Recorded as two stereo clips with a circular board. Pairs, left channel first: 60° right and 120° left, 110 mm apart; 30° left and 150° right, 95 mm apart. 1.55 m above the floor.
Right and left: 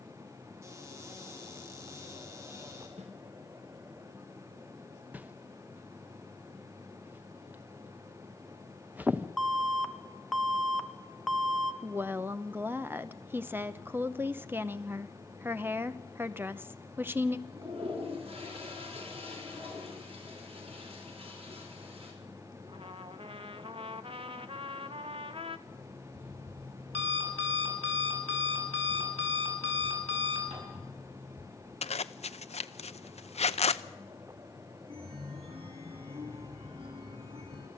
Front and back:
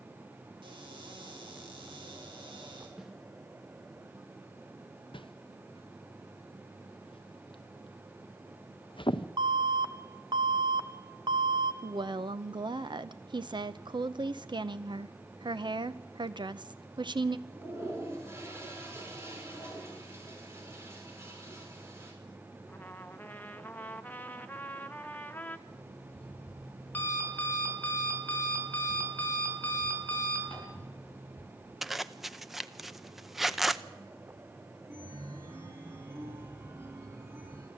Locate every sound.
0.6 s a cupboard door: 175° right, 4.5 m
3.0 s a snare drum: 125° left, 1.9 m
5.1 s a whoosh: 45° left, 0.7 m
9.4 s an alarm: 150° right, 1.2 m
11.8 s a woman speaking: 170° right, 0.8 m
17.5 s a toilet flushing: 150° left, 5 m
22.7 s a trumpet: 100° left, 0.9 m
25.7 s an alarm clock: 100° left, 8 m
31.8 s a zipper: 65° right, 0.6 m
34.9 s a chime: 150° left, 3.5 m